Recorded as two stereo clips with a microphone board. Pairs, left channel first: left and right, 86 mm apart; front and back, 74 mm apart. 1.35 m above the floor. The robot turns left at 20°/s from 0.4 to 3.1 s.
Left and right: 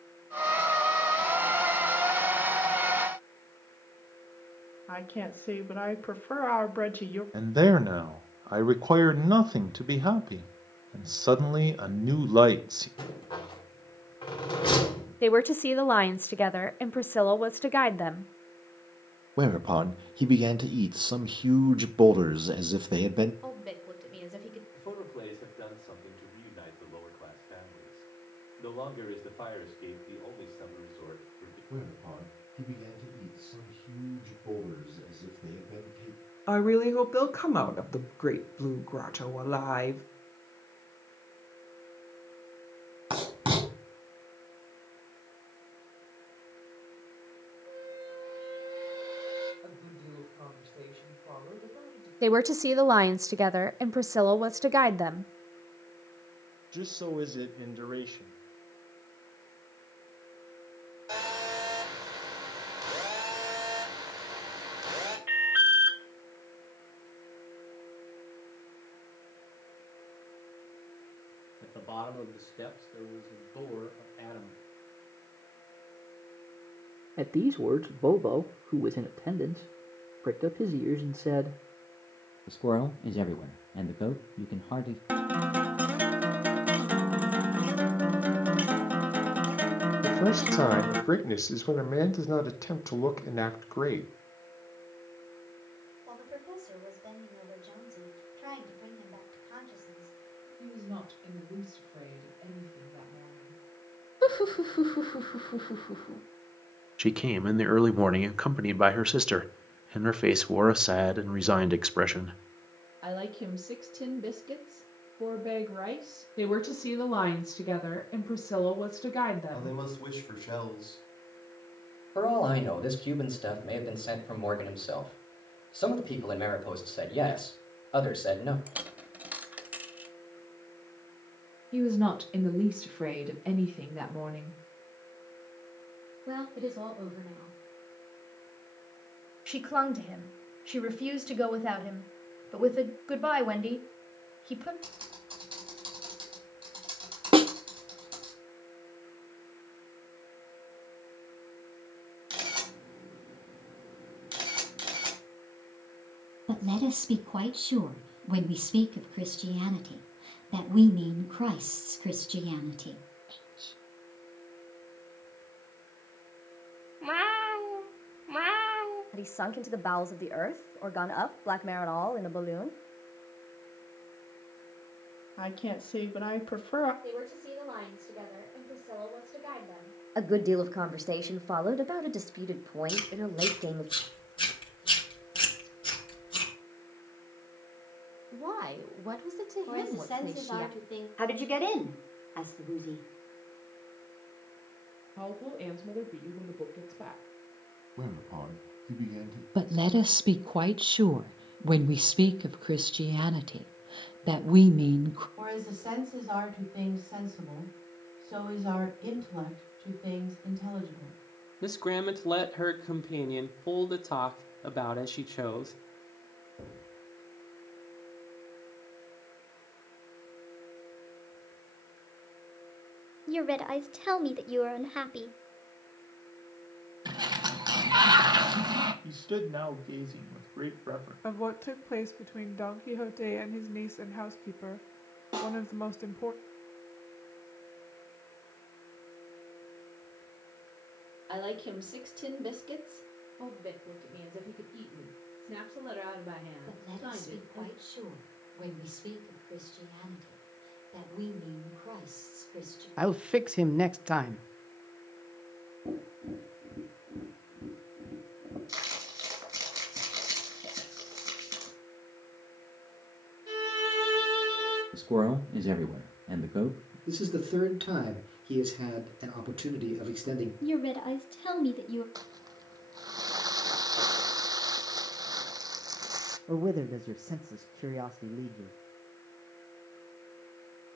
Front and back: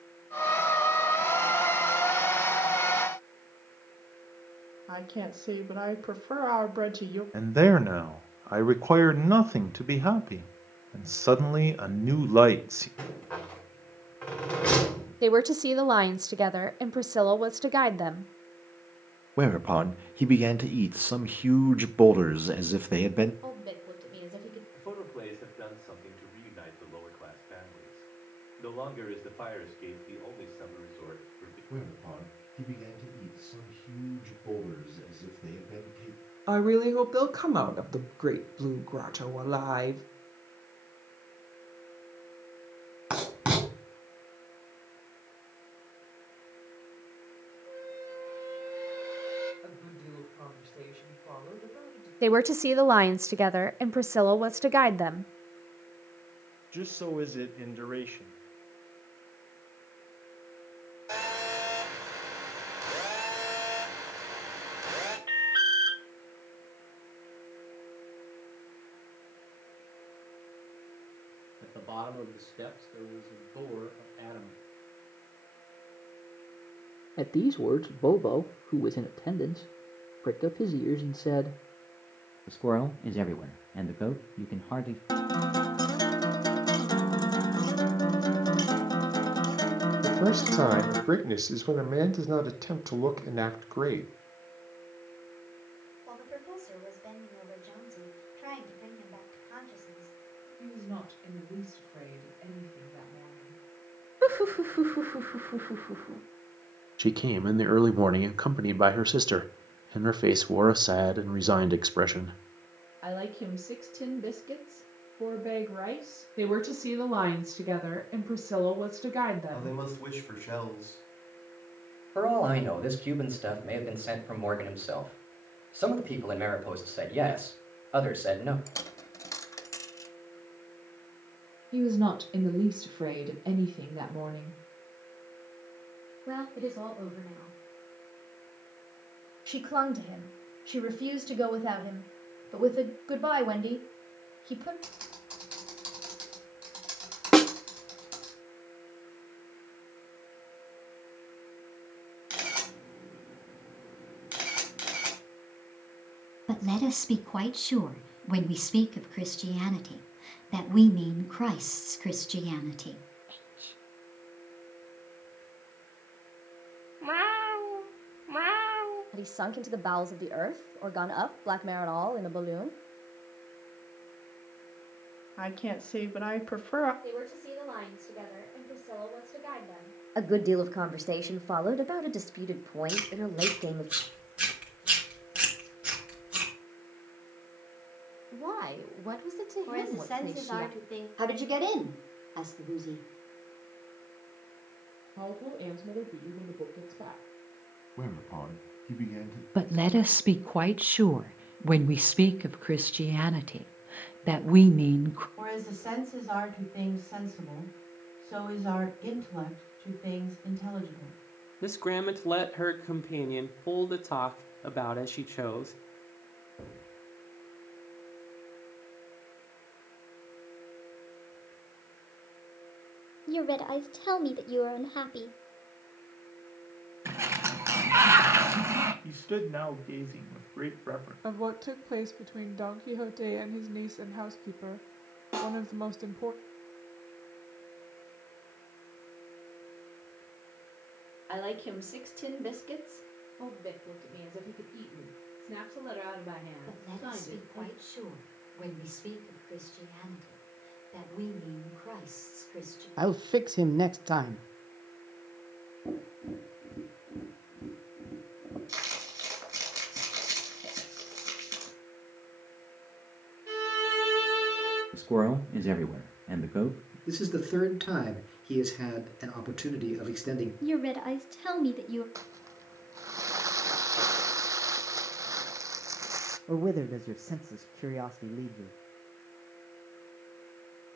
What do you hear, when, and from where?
4.9 s a woman speaking: 160° left, 1.5 m
7.3 s a man speaking: 130° right, 0.8 m
13.0 s a rattle: 75° left, 3 m
15.2 s a woman speaking: 155° left, 0.6 m
19.4 s a man speaking: 115° right, 0.9 m
23.4 s a woman speaking: 175° right, 2.5 m
24.7 s a man speaking: 80° left, 3.5 m
31.7 s a man speaking: 105° right, 6.5 m
36.5 s a woman speaking: 150° left, 1.6 m
43.1 s writing: 110° right, 6 m
47.7 s a squeak: 135° right, 6 m
49.6 s a woman speaking: 110° right, 7 m
52.2 s a woman speaking: 135° right, 0.6 m
56.7 s a man speaking: 120° right, 1.1 m
61.1 s a phone buzzing: 135° right, 5.5 m
65.3 s an alarm: 155° right, 1.6 m
71.6 s a man speaking: 140° left, 1.8 m
77.2 s a man speaking: 35° right, 0.7 m
82.5 s a man speaking: 70° left, 0.5 m
85.1 s a guitar: 20° right, 0.9 m
90.0 s a man speaking: 145° left, 1.2 m
96.1 s a woman speaking: 130° right, 6 m
100.6 s a woman speaking: 125° right, 5.5 m
104.2 s laughter: 120° left, 1.2 m
107.0 s a man speaking: 170° right, 0.8 m
113.0 s a woman speaking: 130° right, 2 m
116.4 s a woman speaking: 130° left, 2 m
119.5 s a man speaking: 65° left, 3.5 m
122.2 s a man speaking: 115° left, 3.5 m
128.7 s a dropped coin: 25° right, 1.0 m
131.7 s a woman speaking: 165° right, 1.5 m
136.3 s a woman speaking: 130° right, 2.5 m
139.5 s a woman speaking: 170° right, 3 m
144.8 s typing on a keyboard: 105° right, 4.5 m
147.3 s a snare drum: 80° right, 1.0 m
152.3 s a camera shutter: 110° right, 4.5 m
156.5 s a woman speaking: 90° right, 2 m
163.3 s whispering: 115° right, 0.8 m
167.0 s a cat meowing: 155° right, 0.9 m
169.1 s a woman speaking: 150° left, 1.0 m
175.4 s a woman speaking: 75° left, 1.6 m
177.0 s a woman speaking: 135° right, 4.5 m
180.2 s a woman speaking: 135° right, 1.3 m
182.9 s chewing: 105° left, 3 m
188.3 s a woman speaking: 140° right, 1.5 m
189.7 s a woman speaking: 75° left, 3 m
191.2 s a woman speaking: 160° left, 2.5 m
195.2 s a woman speaking: 175° right, 1.8 m
198.0 s a man speaking: 70° right, 1.3 m
199.6 s a woman speaking: 110° right, 0.7 m
205.4 s a woman speaking: 125° right, 7.5 m
211.6 s a man speaking: 50° left, 1.1 m
216.6 s a thud: 120° right, 6 m
223.3 s a woman speaking: 5° right, 0.8 m
227.1 s a sliding door: 125° right, 1.0 m
229.0 s a man speaking: 120° right, 2 m
231.2 s a woman speaking: 155° left, 1.1 m
235.3 s a snare drum: 125° right, 5 m
241.3 s a woman speaking: 120° right, 3.5 m
243.4 s a woman speaking: 130° right, 4 m
246.7 s a woman speaking: 120° right, 6 m
253.0 s a man speaking: 165° right, 0.9 m
255.8 s tapping: 95° right, 2 m
258.7 s crumpling: 140° right, 5.5 m
263.5 s a violin: 125° right, 5 m
264.9 s a man speaking: 120° right, 1.0 m
267.1 s a man speaking: 100° right, 3.5 m
270.6 s a woman speaking: 95° left, 2.5 m
272.1 s crumpling: 130° right, 0.6 m
276.5 s a man speaking: 130° right, 0.6 m